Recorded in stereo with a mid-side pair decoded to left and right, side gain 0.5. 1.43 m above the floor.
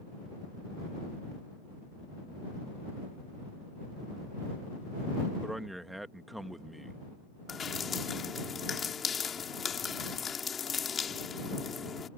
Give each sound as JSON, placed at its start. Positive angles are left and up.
{"t": 5.4, "sound": "a man speaking", "azimuth_deg": -5}
{"t": 7.5, "sound": "dripping", "azimuth_deg": 40}